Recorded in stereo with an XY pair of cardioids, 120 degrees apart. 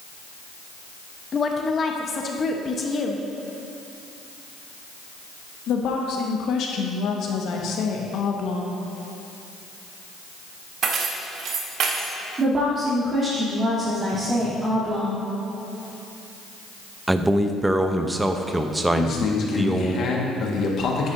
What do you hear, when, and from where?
1.3 s a woman speaking: 35° left, 1.0 m
5.7 s a woman speaking: 70° left, 1.4 m
10.8 s keys jangling: 55° right, 1.2 m
12.4 s a woman speaking: 30° right, 3 m
17.1 s a man speaking: 10° right, 0.7 m
18.9 s a man speaking: 55° left, 1.7 m